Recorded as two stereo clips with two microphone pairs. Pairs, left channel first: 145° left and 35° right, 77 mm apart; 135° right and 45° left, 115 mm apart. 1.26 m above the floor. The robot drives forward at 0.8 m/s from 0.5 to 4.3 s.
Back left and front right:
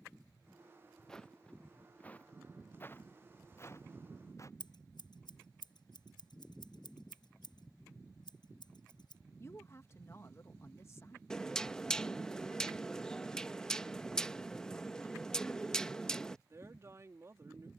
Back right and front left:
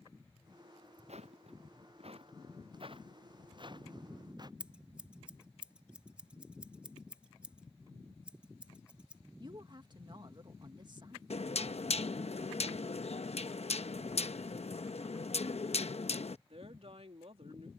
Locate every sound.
1.1 s footsteps: 65° left; by 4.5 s 95° left
4.6 s scissors: 125° left
9.4 s a woman speaking: 90° left
11.3 s knocking: 135° right
16.5 s a woman speaking: 15° left